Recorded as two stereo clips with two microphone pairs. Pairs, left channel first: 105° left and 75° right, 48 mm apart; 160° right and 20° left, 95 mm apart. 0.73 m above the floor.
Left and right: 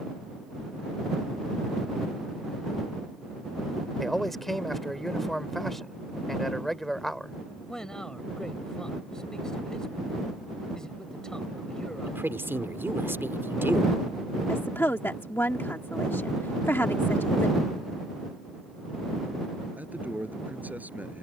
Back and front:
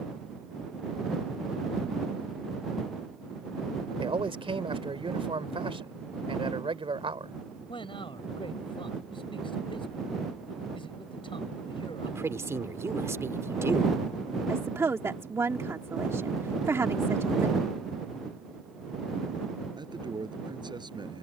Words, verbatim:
They always came after a uniform fashion, and at a regular hour. When our great father speaks to his people, is it with the tongue of Europe? A pretty senior you must be if you do. I suppose that's one consolation for having such a little. At the door, the princess met him.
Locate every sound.
4.0 s a man speaking: 20° left
7.7 s a man speaking: straight behind
12.1 s a woman speaking: 40° right
14.5 s a woman speaking: 75° left
19.8 s a man speaking: 15° right